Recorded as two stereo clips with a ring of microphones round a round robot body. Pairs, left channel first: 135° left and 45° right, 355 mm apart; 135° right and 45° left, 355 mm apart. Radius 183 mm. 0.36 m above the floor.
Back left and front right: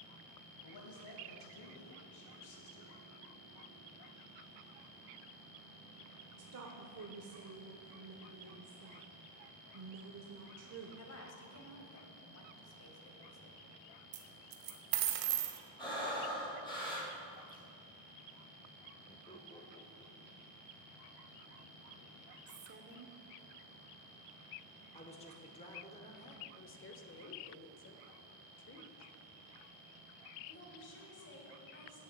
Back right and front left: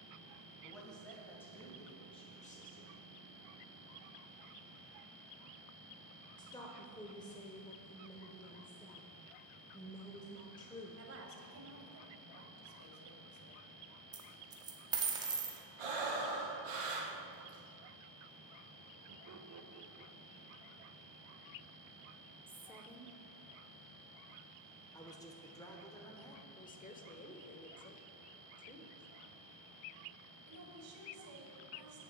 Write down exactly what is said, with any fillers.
What is that? That's very good, she persisted. Doctor Ferguson looked at Lindy and said, no, it's not true. At last, he came home again and wiped his face vigorously. Seven? I was just bedraggled and unhappy. There's scarcely anything except trees. No, you should say, I was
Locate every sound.
0.6 s a man speaking: 135° left, 1.9 m; by 2.9 s 175° left, 1.0 m
6.4 s a woman speaking: 60° right, 1.0 m
11.0 s a woman speaking: 95° left, 1.8 m
14.1 s a dropped coin: 35° right, 1.1 m
15.8 s breathing: 55° left, 3 m
19.1 s laughter: 70° left, 1.1 m
22.5 s a woman speaking: 35° right, 1.0 m
24.9 s a man speaking: 165° left, 1.3 m
26.6 s a woman speaking: 170° left, 1.1 m
30.5 s a woman speaking: 80° left, 2.5 m